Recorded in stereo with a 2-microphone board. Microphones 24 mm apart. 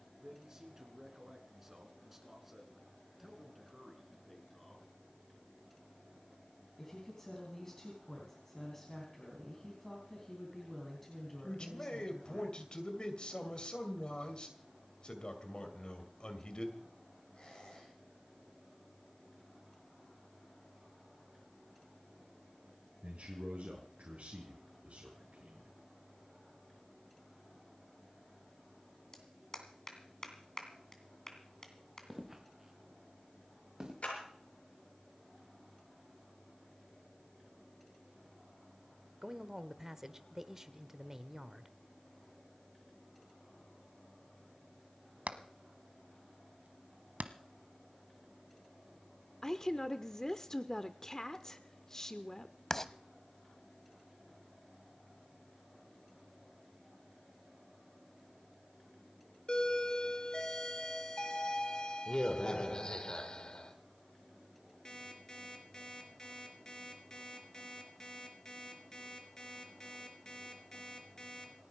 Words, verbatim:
Then he seemed to recollect himself and stopped suddenly. Tell them to hurry, he begged Tom. If he could settle these two points satisfactorily, he thought that he would be willing to endure. Which may have pointed to the midsummer sunrise, said Doctor Martineau, unheeded. And she rose up to receive the Serpent Going along the passage, they issued into the main yard. I cannot exist without a cat, she wept. You don't have to say that.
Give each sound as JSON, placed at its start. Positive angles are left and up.
{"t": 0.2, "sound": "a man speaking", "side_deg": -25, "distance_m": 4.5}
{"t": 6.8, "sound": "a woman speaking", "side_deg": 15, "distance_m": 3.0}
{"t": 11.4, "sound": "a man speaking", "side_deg": 40, "distance_m": 2.5}
{"t": 17.3, "sound": "a squeak", "side_deg": 40, "distance_m": 9.0}
{"t": 23.0, "sound": "a man speaking", "side_deg": -70, "distance_m": 3.5}
{"t": 29.1, "sound": "a clap", "side_deg": 20, "distance_m": 2.5}
{"t": 32.1, "sound": "footsteps", "side_deg": -5, "distance_m": 2.0}
{"t": 34.0, "sound": "a clap", "side_deg": 65, "distance_m": 7.5}
{"t": 39.2, "sound": "a man speaking", "side_deg": -15, "distance_m": 1.0}
{"t": 45.3, "sound": "hammering", "side_deg": -85, "distance_m": 1.0}
{"t": 49.4, "sound": "a woman speaking", "side_deg": 25, "distance_m": 0.8}
{"t": 52.7, "sound": "writing", "side_deg": 20, "distance_m": 0.7}
{"t": 59.5, "sound": "a doorbell", "side_deg": 40, "distance_m": 1.4}
{"t": 64.8, "sound": "an alarm clock", "side_deg": 25, "distance_m": 3.0}